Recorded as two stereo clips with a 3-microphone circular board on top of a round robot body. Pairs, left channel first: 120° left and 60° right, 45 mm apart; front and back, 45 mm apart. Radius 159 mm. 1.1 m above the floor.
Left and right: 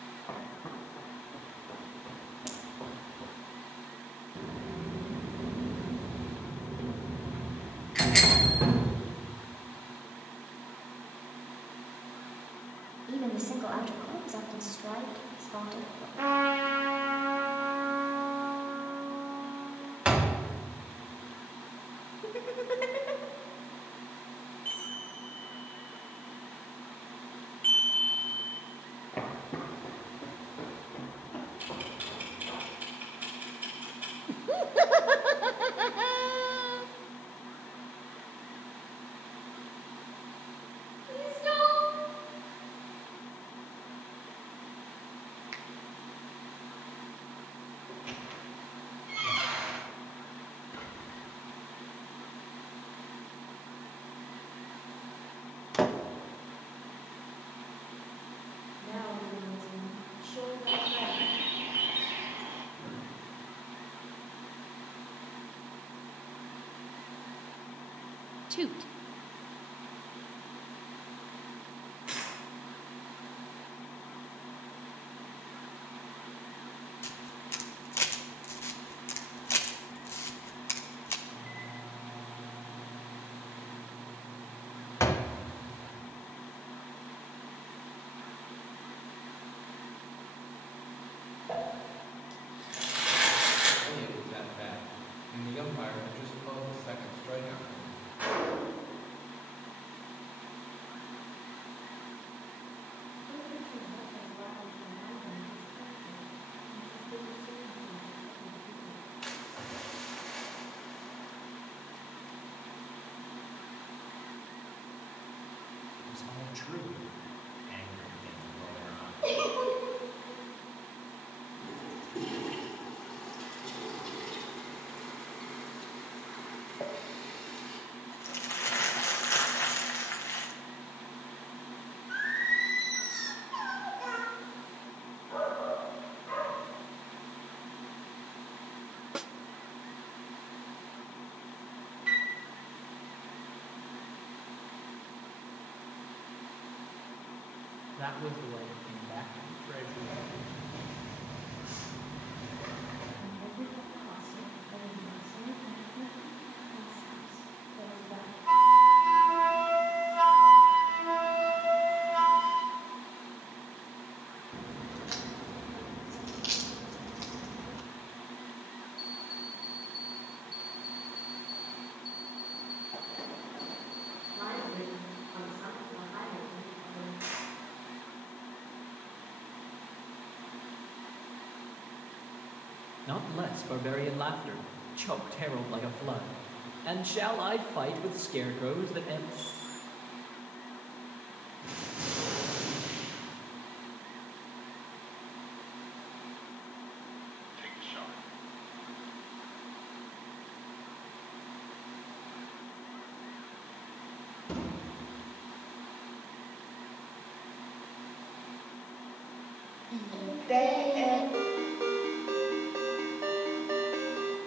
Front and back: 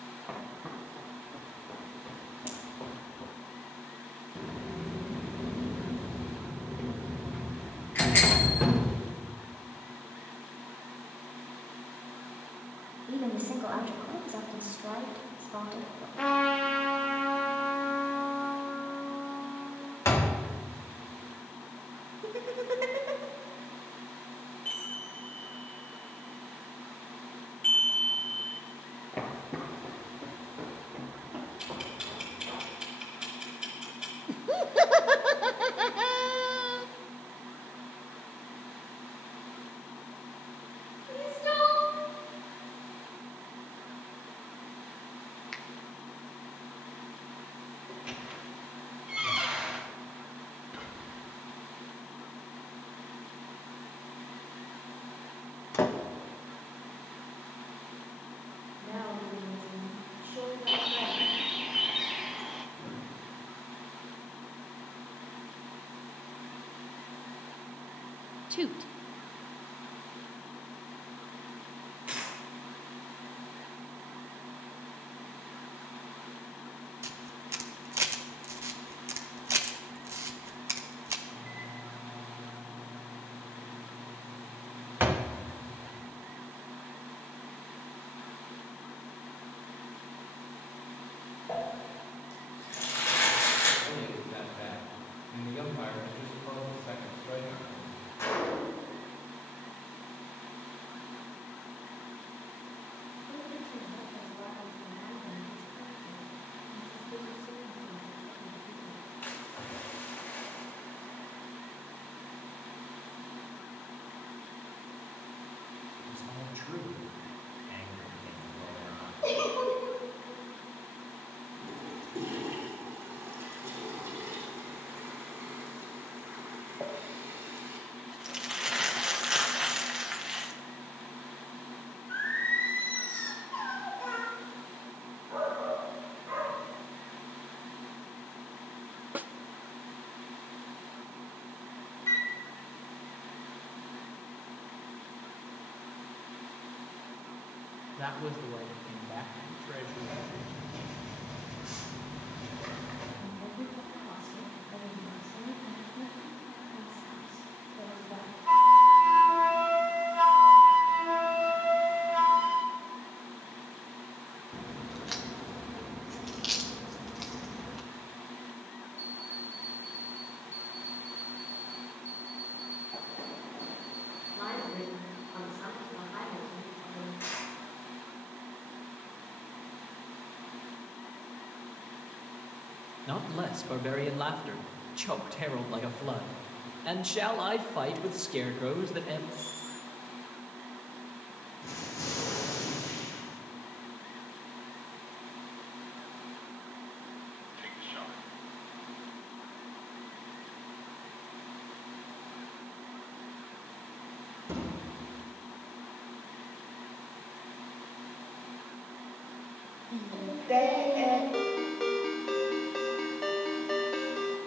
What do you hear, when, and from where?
0.2 s footsteps: 105° left, 3 m; by 3.3 s 5° right, 1.8 m
2.5 s a pop: 140° right, 2 m
4.3 s a sliding door: 85° right, 1.5 m
8.0 s a bicycle bell: 45° left, 2.5 m
13.1 s a woman speaking: 130° right, 3 m
16.2 s a trumpet: 65° right, 2.5 m
20.1 s a door slam: 5° left, 2 m
22.2 s laughter: 170° left, 1.3 m
24.6 s a chime: 65° left, 1.1 m
29.1 s footsteps: 60° left, 1.5 m; by 32.6 s 155° left, 4.5 m
31.6 s ticking: 110° right, 5.5 m
34.3 s laughter: 110° right, 0.7 m
41.1 s crying: 10° right, 3 m
45.5 s a finger snap: 80° right, 0.7 m
47.9 s a squeak: 115° right, 1.1 m
50.7 s whispering: 115° left, 3.5 m
55.7 s a door slam: 35° left, 0.6 m
58.8 s a woman speaking: 140° right, 5.5 m
60.7 s a bird: 95° right, 0.8 m
62.8 s a whoosh: 40° right, 6 m
68.5 s a woman speaking: 120° right, 0.6 m
72.1 s a dropped coin: 125° right, 2 m
77.0 s a camera shutter: 155° left, 0.5 m
81.3 s a microwave: 110° right, 5.5 m
85.0 s a door slam: 135° left, 0.6 m
91.5 s crumpling: 10° left, 5 m
93.8 s a man speaking: 40° left, 7 m
98.2 s a gunshot: 5° right, 8.5 m
103.3 s a woman speaking: 15° right, 6.5 m
109.2 s a splash: 40° left, 2 m
116.0 s a man speaking: 150° right, 3 m
119.2 s a giggle: 10° right, 2.5 m
121.6 s a toilet flushing: 165° right, 4 m
126.8 s crumpling: 105° left, 1.3 m
132.1 s singing: 35° left, 8 m
135.3 s a shout: 170° left, 6.5 m
139.2 s a snare drum: 130° right, 0.5 m
142.1 s a flute: 5° left, 1.5 m
148.0 s a man speaking: 115° right, 1.3 m
149.8 s writing: 110° right, 6 m
153.2 s a woman speaking: 65° right, 2 m
158.5 s a flute: 125° right, 2 m
164.5 s a crack: 90° right, 0.5 m
169.0 s an alarm clock: 25° left, 4.5 m
174.3 s a woman speaking: 80° right, 5.5 m
177.2 s a dropped coin: 30° right, 6 m
183.1 s a man speaking: 105° right, 1.6 m
189.3 s keys jangling: 10° left, 6.5 m
191.6 s an explosion: straight ahead, 1.1 m
197.6 s a man speaking: 130° right, 1.6 m
204.5 s a thud: 175° right, 6.5 m
209.9 s singing: 145° right, 1.7 m
211.3 s a ringtone: 85° right, 1.2 m